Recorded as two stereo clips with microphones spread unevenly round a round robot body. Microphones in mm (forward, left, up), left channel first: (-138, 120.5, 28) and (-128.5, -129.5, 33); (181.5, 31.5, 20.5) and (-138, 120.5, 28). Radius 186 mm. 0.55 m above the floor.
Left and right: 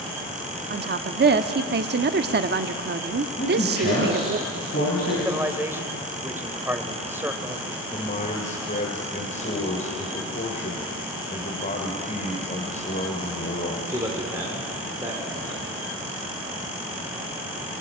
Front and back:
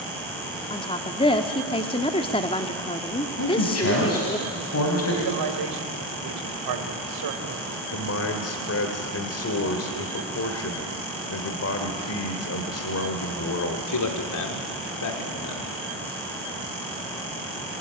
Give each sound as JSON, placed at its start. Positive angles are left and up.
{"t": 0.7, "sound": "a woman speaking", "azimuth_deg": -80, "distance_m": 1.0}
{"t": 3.4, "sound": "a man speaking", "azimuth_deg": 30, "distance_m": 3.5}
{"t": 5.2, "sound": "a man speaking", "azimuth_deg": -170, "distance_m": 3.0}
{"t": 7.9, "sound": "a man speaking", "azimuth_deg": 25, "distance_m": 2.0}
{"t": 13.9, "sound": "a man speaking", "azimuth_deg": -10, "distance_m": 2.0}